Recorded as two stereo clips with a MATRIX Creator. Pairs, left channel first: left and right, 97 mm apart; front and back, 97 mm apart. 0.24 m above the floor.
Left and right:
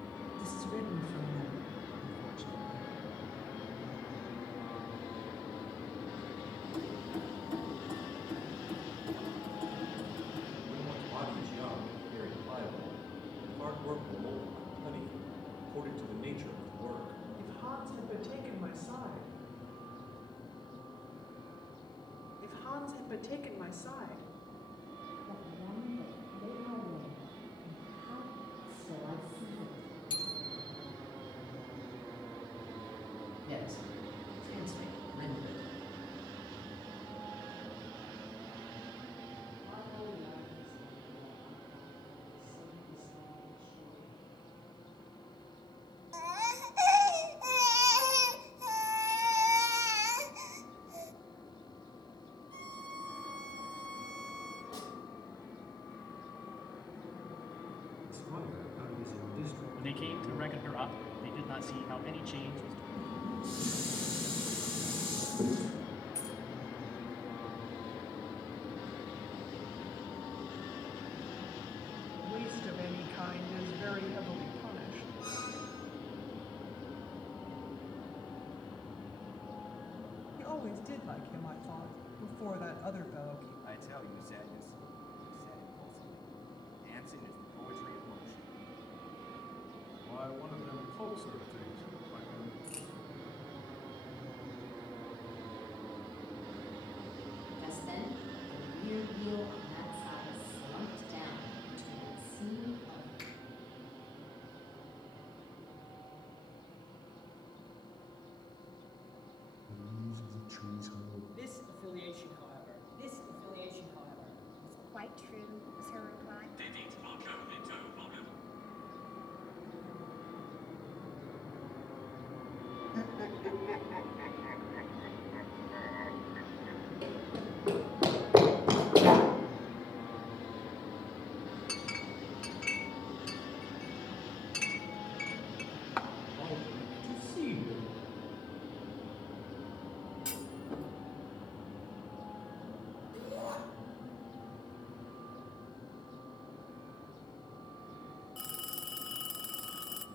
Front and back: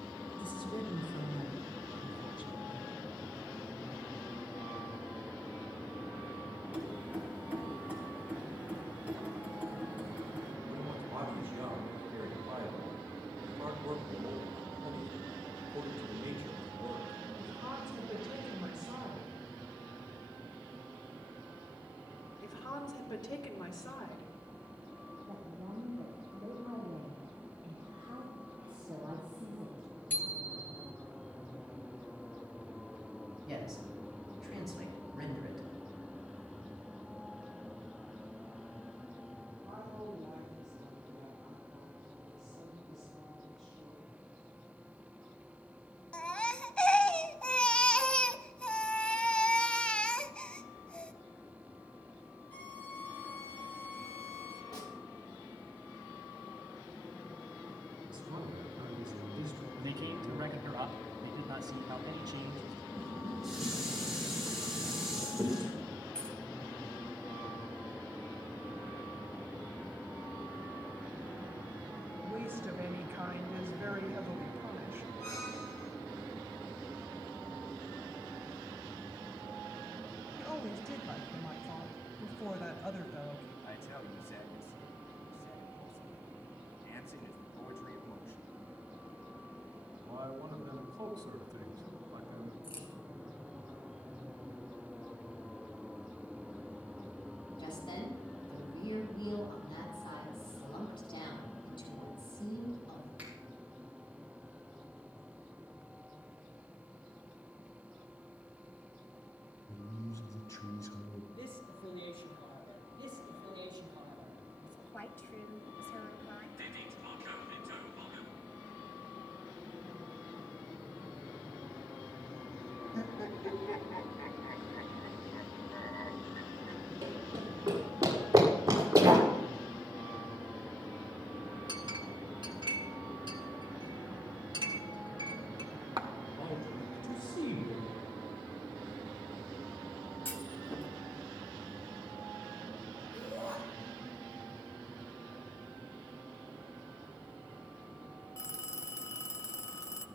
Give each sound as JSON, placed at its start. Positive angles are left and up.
{"t": 0.3, "sound": "a woman speaking", "azimuth_deg": 10, "distance_m": 4.5}
{"t": 6.7, "sound": "keys jangling", "azimuth_deg": -110, "distance_m": 4.0}
{"t": 10.7, "sound": "a man speaking", "azimuth_deg": -115, "distance_m": 7.0}
{"t": 17.4, "sound": "a woman speaking", "azimuth_deg": -95, "distance_m": 7.0}
{"t": 22.4, "sound": "a woman speaking", "azimuth_deg": 35, "distance_m": 4.0}
{"t": 25.2, "sound": "a woman speaking", "azimuth_deg": -105, "distance_m": 5.5}
{"t": 30.1, "sound": "a bicycle bell", "azimuth_deg": 70, "distance_m": 2.5}
{"t": 33.5, "sound": "a man speaking", "azimuth_deg": -95, "distance_m": 9.5}
{"t": 39.6, "sound": "a woman speaking", "azimuth_deg": -85, "distance_m": 8.0}
{"t": 46.1, "sound": "a baby crying", "azimuth_deg": -70, "distance_m": 0.5}
{"t": 52.5, "sound": "a violin", "azimuth_deg": -65, "distance_m": 3.0}
{"t": 54.7, "sound": "a snare drum", "azimuth_deg": 45, "distance_m": 7.0}
{"t": 58.1, "sound": "a man speaking", "azimuth_deg": -150, "distance_m": 5.0}
{"t": 59.8, "sound": "a man speaking", "azimuth_deg": 170, "distance_m": 1.5}
{"t": 63.0, "sound": "dishes clattering", "azimuth_deg": -95, "distance_m": 9.0}
{"t": 66.2, "sound": "keys jangling", "azimuth_deg": 75, "distance_m": 1.0}
{"t": 72.2, "sound": "a woman speaking", "azimuth_deg": -145, "distance_m": 1.0}
{"t": 75.2, "sound": "a squeak", "azimuth_deg": 50, "distance_m": 6.5}
{"t": 80.4, "sound": "a woman speaking", "azimuth_deg": 75, "distance_m": 1.3}
{"t": 83.6, "sound": "a man speaking", "azimuth_deg": 45, "distance_m": 1.8}
{"t": 90.0, "sound": "a man speaking", "azimuth_deg": 175, "distance_m": 2.0}
{"t": 92.6, "sound": "a crack", "azimuth_deg": 10, "distance_m": 2.0}
{"t": 97.6, "sound": "a woman speaking", "azimuth_deg": -25, "distance_m": 10.0}
{"t": 103.2, "sound": "a finger snap", "azimuth_deg": -110, "distance_m": 7.0}
{"t": 109.7, "sound": "a man speaking", "azimuth_deg": -45, "distance_m": 3.5}
{"t": 111.3, "sound": "a man speaking", "azimuth_deg": 0, "distance_m": 4.0}
{"t": 112.9, "sound": "a man speaking", "azimuth_deg": -145, "distance_m": 5.5}
{"t": 114.9, "sound": "a woman speaking", "azimuth_deg": -30, "distance_m": 1.6}
{"t": 116.6, "sound": "whispering", "azimuth_deg": -125, "distance_m": 3.0}
{"t": 122.9, "sound": "laughter", "azimuth_deg": 15, "distance_m": 2.0}
{"t": 127.0, "sound": "running footsteps", "azimuth_deg": -130, "distance_m": 8.5}
{"t": 131.7, "sound": "a clink", "azimuth_deg": 170, "distance_m": 1.7}
{"t": 136.4, "sound": "a man speaking", "azimuth_deg": 20, "distance_m": 5.0}
{"t": 140.2, "sound": "a clunk", "azimuth_deg": -30, "distance_m": 1.6}
{"t": 143.1, "sound": "a shout", "azimuth_deg": -75, "distance_m": 10.0}
{"t": 148.4, "sound": "a phone ringing", "azimuth_deg": 0, "distance_m": 0.8}